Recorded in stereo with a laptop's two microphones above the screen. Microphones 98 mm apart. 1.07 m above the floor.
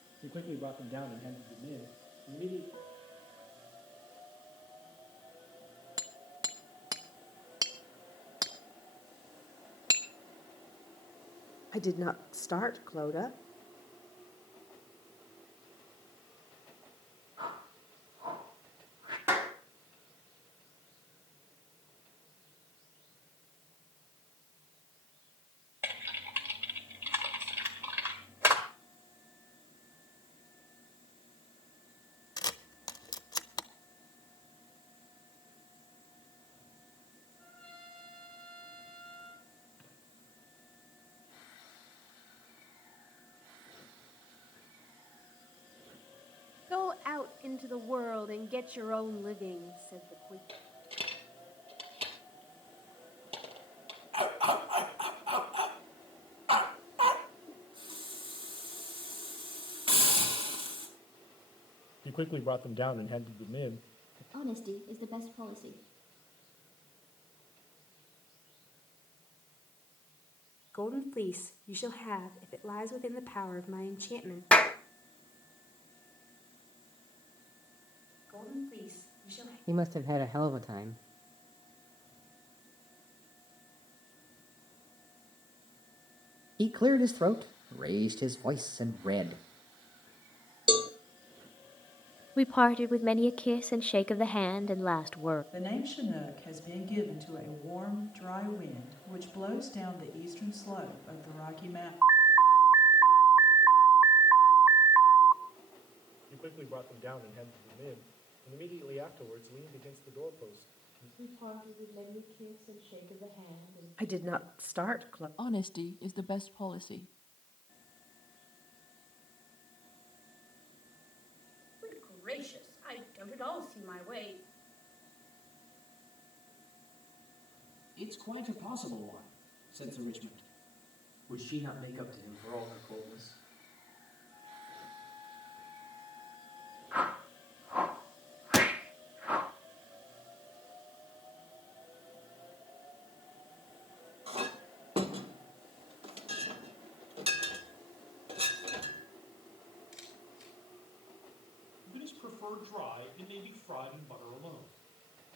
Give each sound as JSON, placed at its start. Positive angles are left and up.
{"t": 0.2, "sound": "a man speaking", "side_deg": -35, "distance_m": 1.5}
{"t": 2.7, "sound": "a piano", "side_deg": -65, "distance_m": 2.5}
{"t": 6.0, "sound": "hammering", "side_deg": -40, "distance_m": 0.9}
{"t": 11.7, "sound": "a woman speaking", "side_deg": 35, "distance_m": 0.7}
{"t": 17.4, "sound": "a whoosh", "side_deg": -50, "distance_m": 2.0}
{"t": 19.3, "sound": "a clap", "side_deg": -25, "distance_m": 1.9}
{"t": 25.8, "sound": "typing on a keyboard", "side_deg": -25, "distance_m": 1.6}
{"t": 32.4, "sound": "a camera shutter", "side_deg": 40, "distance_m": 0.7}
{"t": 37.4, "sound": "a trumpet", "side_deg": 5, "distance_m": 10.0}
{"t": 39.8, "sound": "a drawer", "side_deg": 0, "distance_m": 7.0}
{"t": 46.7, "sound": "a woman speaking", "side_deg": -15, "distance_m": 1.3}
{"t": 50.5, "sound": "a dropped coin", "side_deg": -75, "distance_m": 3.5}
{"t": 54.1, "sound": "a dog barking", "side_deg": -75, "distance_m": 2.5}
{"t": 57.5, "sound": "a running tap", "side_deg": -60, "distance_m": 6.5}
{"t": 59.9, "sound": "a hiss", "side_deg": -70, "distance_m": 3.0}
{"t": 62.0, "sound": "a man speaking", "side_deg": 55, "distance_m": 0.7}
{"t": 64.3, "sound": "a woman speaking", "side_deg": -60, "distance_m": 2.5}
{"t": 70.7, "sound": "a woman speaking", "side_deg": 20, "distance_m": 1.0}
{"t": 74.5, "sound": "a clap", "side_deg": 10, "distance_m": 0.7}
{"t": 78.3, "sound": "a woman speaking", "side_deg": -15, "distance_m": 6.0}
{"t": 79.7, "sound": "a man speaking", "side_deg": -40, "distance_m": 0.5}
{"t": 86.6, "sound": "a man speaking", "side_deg": -45, "distance_m": 0.8}
{"t": 90.7, "sound": "a cowbell", "side_deg": -55, "distance_m": 1.1}
{"t": 92.4, "sound": "a woman speaking", "side_deg": 10, "distance_m": 0.5}
{"t": 95.5, "sound": "a woman speaking", "side_deg": 5, "distance_m": 3.0}
{"t": 102.0, "sound": "an alarm", "side_deg": -20, "distance_m": 0.9}
{"t": 106.3, "sound": "a man speaking", "side_deg": -20, "distance_m": 3.5}
{"t": 111.2, "sound": "a woman speaking", "side_deg": -80, "distance_m": 4.0}
{"t": 114.0, "sound": "a woman speaking", "side_deg": -15, "distance_m": 0.9}
{"t": 115.4, "sound": "a woman speaking", "side_deg": 55, "distance_m": 0.7}
{"t": 121.8, "sound": "a woman speaking", "side_deg": -5, "distance_m": 4.5}
{"t": 128.0, "sound": "a man speaking", "side_deg": -80, "distance_m": 9.0}
{"t": 131.3, "sound": "a man speaking", "side_deg": -50, "distance_m": 6.5}
{"t": 134.3, "sound": "a flute", "side_deg": -70, "distance_m": 7.5}
{"t": 136.9, "sound": "a whoosh", "side_deg": -15, "distance_m": 1.1}
{"t": 138.5, "sound": "a pop", "side_deg": 0, "distance_m": 0.5}
{"t": 144.3, "sound": "a clink", "side_deg": -80, "distance_m": 1.4}
{"t": 149.9, "sound": "a camera shutter", "side_deg": -10, "distance_m": 6.0}
{"t": 151.9, "sound": "a man speaking", "side_deg": -80, "distance_m": 5.5}